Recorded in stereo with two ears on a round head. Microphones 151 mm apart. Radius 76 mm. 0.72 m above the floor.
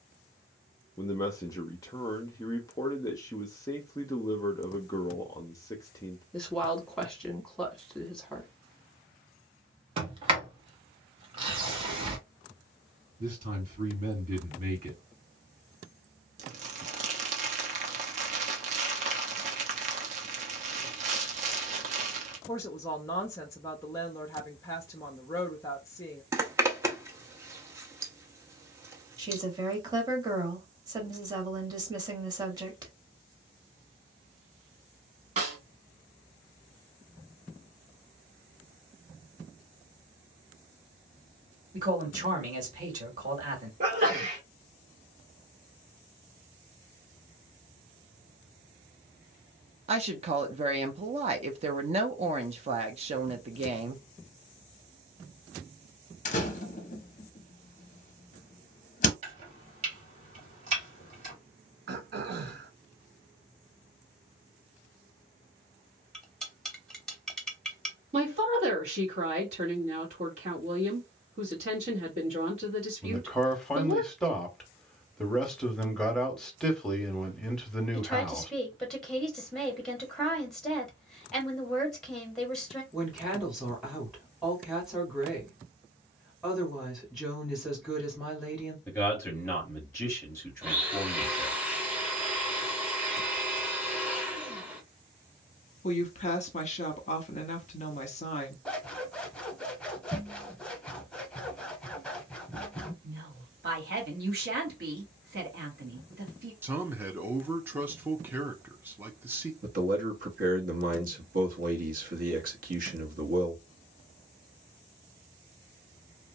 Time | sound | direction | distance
1.0 | a man speaking | 20° left (ahead or behind) | 0.6 m
6.3 | a woman speaking | 5° left (ahead or behind) | 1.5 m
10.0 | a sliding door | 30° right (ahead or behind) | 0.9 m
13.2 | a man speaking | 50° right (ahead or behind) | 1.8 m
16.4 | crumpling | 45° right (ahead or behind) | 0.8 m
22.5 | a woman speaking | 20° left (ahead or behind) | 0.5 m
26.3 | a zipper | 15° right (ahead or behind) | 0.5 m
29.2 | a woman speaking | 20° right (ahead or behind) | 1.0 m
35.4 | a snare drum | 45° right (ahead or behind) | 1.6 m
41.7 | a man speaking | 45° right (ahead or behind) | 1.4 m
43.8 | a sneeze | 50° right (ahead or behind) | 1.2 m
49.9 | a woman speaking | 40° right (ahead or behind) | 0.6 m
56.2 | a door slam | 50° left (ahead or behind) | 0.6 m
59.2 | chopping | 40° right (ahead or behind) | 1.9 m
61.9 | throat clearing | 65° right (ahead or behind) | 1.4 m
66.1 | cutlery clinking | 5° left (ahead or behind) | 0.8 m
68.1 | a woman speaking | 45° right (ahead or behind) | 1.4 m
73.0 | a man speaking | 5° left (ahead or behind) | 0.8 m
77.9 | a woman speaking | 5° left (ahead or behind) | 1.1 m
82.9 | a woman speaking | centre (ahead or behind) | 1.8 m
88.9 | a man speaking | 5° left (ahead or behind) | 2.0 m
90.6 | a blender | 10° right (ahead or behind) | 1.3 m
95.8 | a woman speaking | 40° left (ahead or behind) | 0.8 m
98.7 | scissors | 5° left (ahead or behind) | 0.7 m
103.0 | a woman speaking | 65° right (ahead or behind) | 1.4 m
106.6 | a man speaking | 15° right (ahead or behind) | 0.7 m
109.6 | a man speaking | 55° right (ahead or behind) | 1.0 m